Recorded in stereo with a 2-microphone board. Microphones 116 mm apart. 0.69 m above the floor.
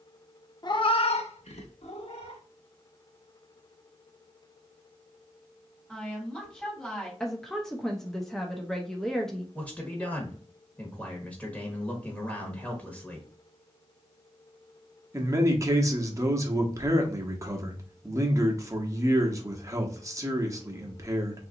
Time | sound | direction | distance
0.6 | a cat meowing | 40° left (ahead or behind) | 0.5 m
5.9 | a woman speaking | 10° left (ahead or behind) | 1.8 m
7.2 | a woman speaking | 5° left (ahead or behind) | 0.5 m
9.6 | a man speaking | 10° left (ahead or behind) | 1.1 m
15.1 | a man speaking | 30° right (ahead or behind) | 0.8 m